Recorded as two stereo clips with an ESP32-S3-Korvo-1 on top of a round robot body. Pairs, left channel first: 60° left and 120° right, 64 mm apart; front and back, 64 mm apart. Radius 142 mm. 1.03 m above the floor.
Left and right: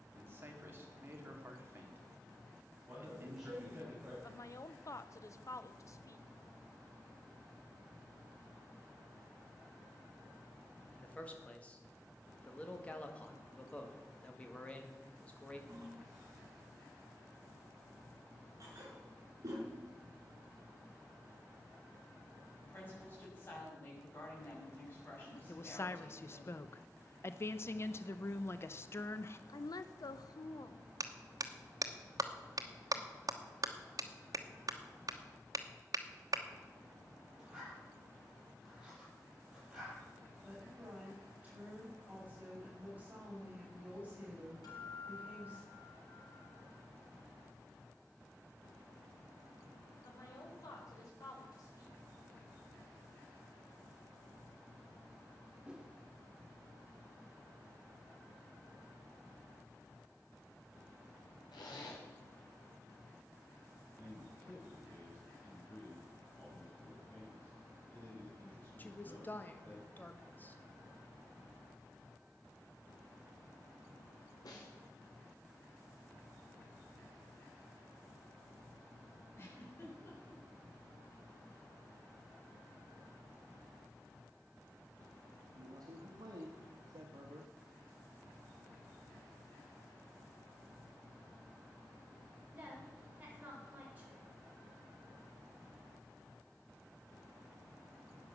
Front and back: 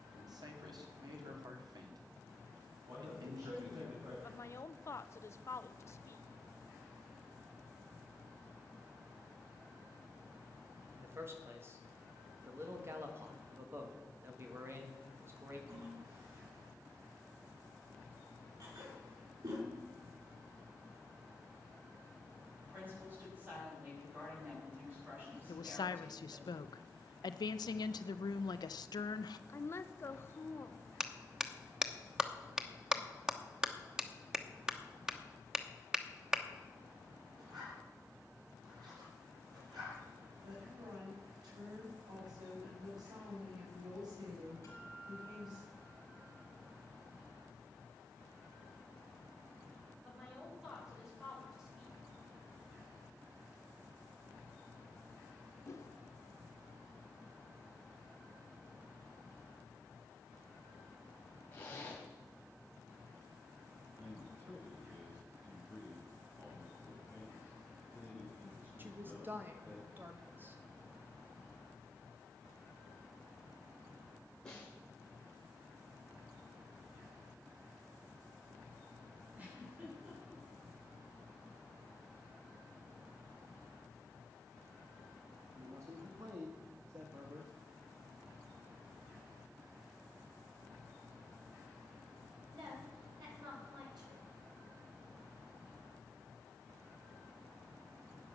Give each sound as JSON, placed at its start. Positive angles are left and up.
{"t": 0.1, "sound": "a man speaking", "azimuth_deg": -175, "distance_m": 3.0}
{"t": 2.8, "sound": "a man speaking", "azimuth_deg": 160, "distance_m": 9.5}
{"t": 4.2, "sound": "a woman speaking", "azimuth_deg": 35, "distance_m": 0.9}
{"t": 10.9, "sound": "a man speaking", "azimuth_deg": 130, "distance_m": 2.0}
{"t": 15.7, "sound": "a toilet flushing", "azimuth_deg": -160, "distance_m": 9.0}
{"t": 22.6, "sound": "a woman speaking", "azimuth_deg": 115, "distance_m": 7.5}
{"t": 25.5, "sound": "a woman speaking", "azimuth_deg": 10, "distance_m": 0.8}
{"t": 29.5, "sound": "a woman speaking", "azimuth_deg": 50, "distance_m": 0.7}
{"t": 31.0, "sound": "a clap", "azimuth_deg": -100, "distance_m": 1.2}
{"t": 37.4, "sound": "a zipper", "azimuth_deg": 165, "distance_m": 6.5}
{"t": 40.4, "sound": "a woman speaking", "azimuth_deg": 175, "distance_m": 6.0}
{"t": 44.6, "sound": "a guitar", "azimuth_deg": 50, "distance_m": 3.5}
{"t": 50.0, "sound": "a woman speaking", "azimuth_deg": 95, "distance_m": 4.0}
{"t": 55.6, "sound": "a whoosh", "azimuth_deg": -45, "distance_m": 1.1}
{"t": 61.5, "sound": "a zipper", "azimuth_deg": 65, "distance_m": 3.0}
{"t": 64.0, "sound": "a man speaking", "azimuth_deg": 115, "distance_m": 6.5}
{"t": 68.8, "sound": "a woman speaking", "azimuth_deg": 120, "distance_m": 1.5}
{"t": 74.5, "sound": "a snare drum", "azimuth_deg": 80, "distance_m": 3.5}
{"t": 79.3, "sound": "a giggle", "azimuth_deg": 110, "distance_m": 4.0}
{"t": 85.5, "sound": "a man speaking", "azimuth_deg": -135, "distance_m": 1.6}
{"t": 92.5, "sound": "a woman speaking", "azimuth_deg": 175, "distance_m": 6.0}